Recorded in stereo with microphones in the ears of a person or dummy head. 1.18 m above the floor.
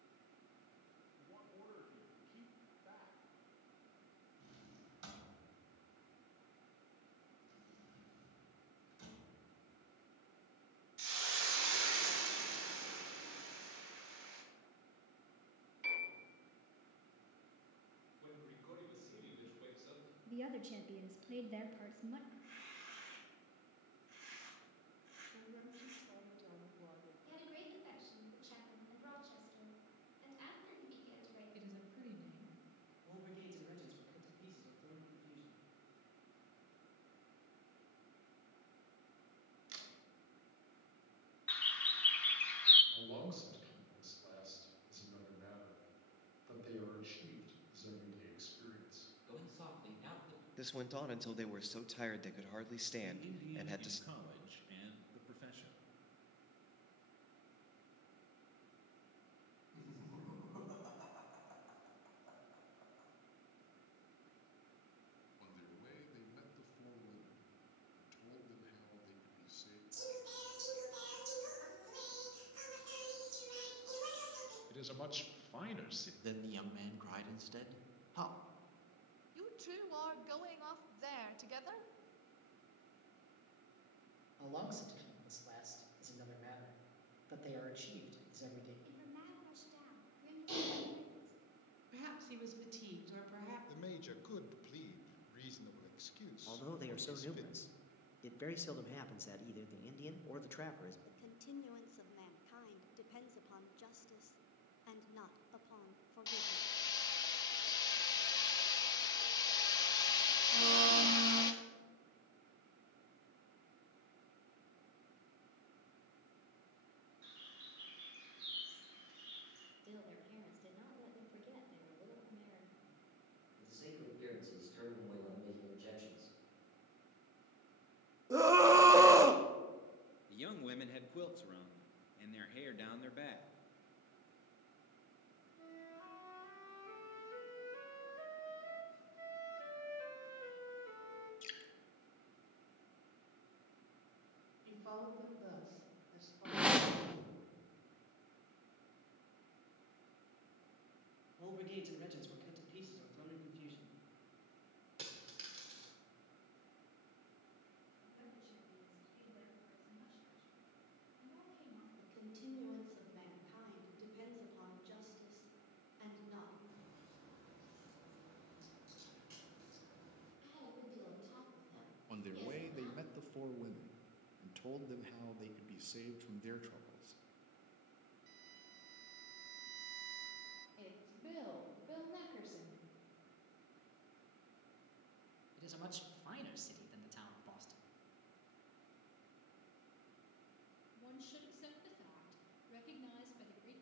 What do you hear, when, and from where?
1.2 s a man speaking: 30° right (ahead or behind), 1.5 m
4.4 s a drawer: 75° right (ahead or behind), 2.5 m
11.0 s a hiss: 65° right (ahead or behind), 1.7 m
15.8 s a piano: 60° right (ahead or behind), 4.5 m
18.2 s a man speaking: 80° right, 5 m
20.3 s a woman speaking: 30° right (ahead or behind), 0.7 m
22.3 s tearing paper: 55° right (ahead or behind), 2.5 m
25.3 s a woman speaking: 35° right (ahead or behind), 1.9 m
27.2 s a woman speaking: 85° right, 5 m
31.5 s a woman speaking: 50° right (ahead or behind), 1.6 m
33.0 s a man speaking: 50° right (ahead or behind), 1.6 m
39.7 s a crack: 75° right (ahead or behind), 1.7 m
41.5 s a bird: 15° left (ahead or behind), 0.7 m
42.9 s a man speaking: 50° right (ahead or behind), 3 m
49.3 s a man speaking: 40° right (ahead or behind), 4 m
50.6 s a man speaking: centre (ahead or behind), 0.6 m
53.0 s a man speaking: 50° right (ahead or behind), 0.7 m
59.7 s laughter: 75° right (ahead or behind), 6 m
65.4 s a man speaking: 50° left (ahead or behind), 2 m
69.9 s singing: 85° right, 5 m
74.7 s a man speaking: centre (ahead or behind), 1.0 m
76.2 s a man speaking: 75° right (ahead or behind), 1.0 m
79.3 s a woman speaking: 70° right (ahead or behind), 0.6 m
84.4 s a man speaking: 50° right (ahead or behind), 1.9 m
88.8 s a woman speaking: 70° right (ahead or behind), 2 m
90.5 s typing on a keyboard: 85° right, 5.5 m
91.9 s a woman speaking: 60° right (ahead or behind), 2 m
93.7 s a man speaking: 65° left (ahead or behind), 1.0 m
96.5 s a man speaking: 10° left (ahead or behind), 0.6 m
101.1 s a woman speaking: 75° left (ahead or behind), 0.7 m
106.3 s hammering: 15° left (ahead or behind), 0.7 m
110.5 s a blender: 50° right (ahead or behind), 0.6 m
117.2 s a bird: 70° right (ahead or behind), 2.5 m
119.8 s a woman speaking: 25° right (ahead or behind), 1.9 m
123.6 s a man speaking: 70° right (ahead or behind), 6.5 m
128.3 s a scream: 10° right (ahead or behind), 0.7 m
130.3 s a man speaking: 45° left (ahead or behind), 0.5 m
135.6 s a flute: 20° right (ahead or behind), 1.6 m
141.4 s dripping: 40° left (ahead or behind), 0.8 m
144.7 s a woman speaking: 65° right (ahead or behind), 3 m
146.4 s a whoosh: centre (ahead or behind), 0.6 m
151.4 s a man speaking: 35° right (ahead or behind), 2.5 m
155.0 s a dropped coin: 35° right (ahead or behind), 1.4 m
158.0 s a woman speaking: 55° right (ahead or behind), 4.5 m
162.0 s a woman speaking: 55° right (ahead or behind), 4 m
166.7 s a crack: 40° right (ahead or behind), 5.5 m
170.4 s a woman speaking: 30° right (ahead or behind), 5.5 m
172.1 s a man speaking: 35° right (ahead or behind), 0.6 m
178.3 s a violin: 55° right (ahead or behind), 0.7 m
180.8 s a woman speaking: 20° right (ahead or behind), 1.8 m
185.6 s a man speaking: 60° right (ahead or behind), 1.5 m
190.9 s a woman speaking: 30° left (ahead or behind), 1.8 m